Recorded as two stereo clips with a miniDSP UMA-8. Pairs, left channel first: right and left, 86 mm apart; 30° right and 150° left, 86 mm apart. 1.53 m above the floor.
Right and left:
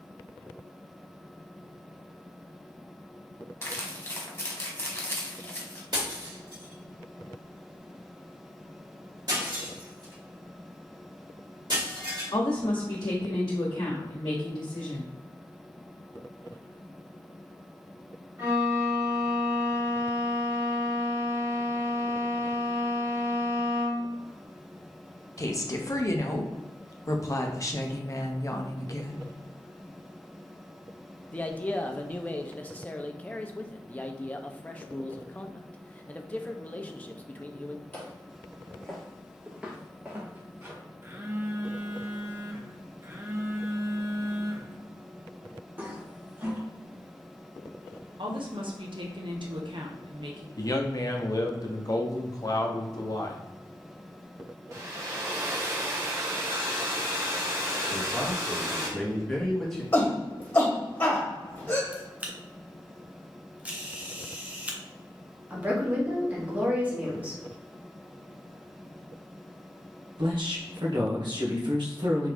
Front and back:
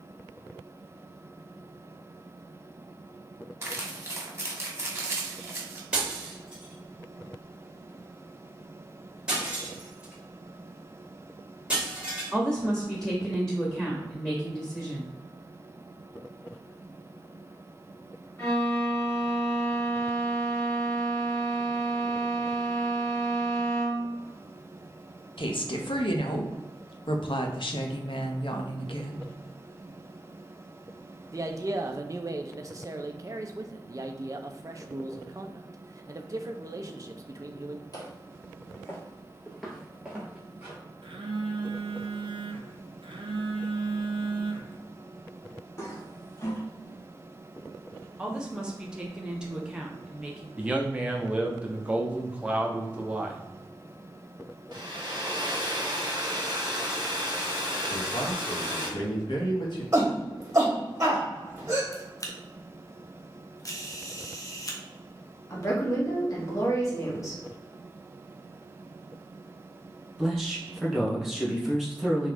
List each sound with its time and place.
3.6 s crumpling: 150° right, 1.3 m
5.9 s breaking glass: 75° left, 2 m
12.3 s a woman speaking: 120° right, 1.0 m
18.4 s a violin: 30° left, 1.9 m
25.4 s a woman speaking: 40° right, 0.7 m
31.3 s a man speaking: 160° right, 0.5 m
37.9 s footsteps: 30° right, 2.0 m; by 40.8 s 115° left, 1.8 m
41.0 s a phone buzzing: 155° left, 0.5 m
45.8 s a toilet flushing: 25° left, 1.2 m
48.2 s a woman speaking: 70° left, 0.9 m
50.6 s a man speaking: 135° right, 0.7 m
54.7 s a hair dryer: 130° left, 1.1 m
57.9 s a man speaking: 5° right, 1.2 m
59.9 s a shout: 145° right, 1.2 m
61.9 s a camera shutter: 15° left, 0.7 m
65.5 s a woman speaking: 20° left, 1.5 m
70.2 s a man speaking: 65° left, 1.3 m